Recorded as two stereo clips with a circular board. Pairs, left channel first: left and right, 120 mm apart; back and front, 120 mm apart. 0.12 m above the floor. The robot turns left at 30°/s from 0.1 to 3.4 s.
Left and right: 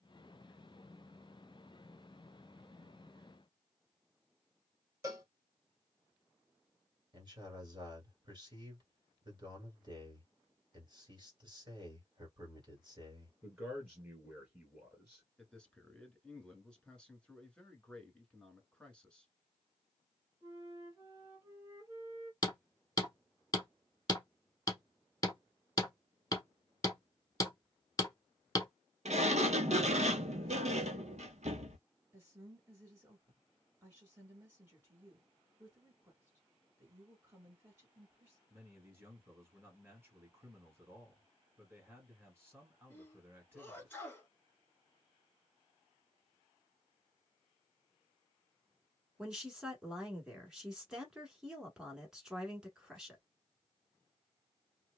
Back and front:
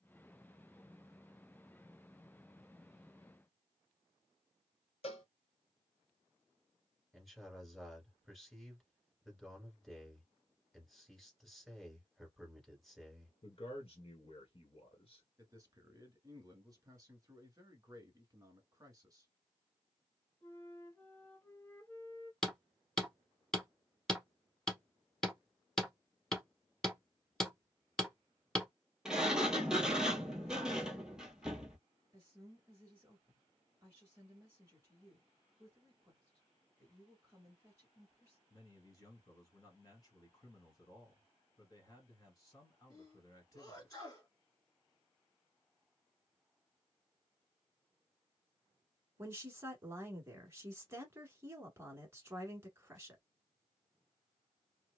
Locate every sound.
5.0 s a cowbell: 155° right, 1.2 m
7.1 s a man speaking: 90° right, 1.7 m
13.4 s a man speaking: 170° right, 1.5 m
15.4 s a man speaking: 15° left, 1.2 m
20.4 s a flute: 120° right, 1.6 m
22.4 s hammering: 100° left, 1.0 m
29.1 s a sliding door: 85° right, 0.6 m
32.1 s a woman speaking: 40° right, 1.4 m
38.5 s a man speaking: 145° right, 1.8 m
42.9 s a sneeze: 150° left, 1.3 m
49.2 s a woman speaking: 15° right, 1.2 m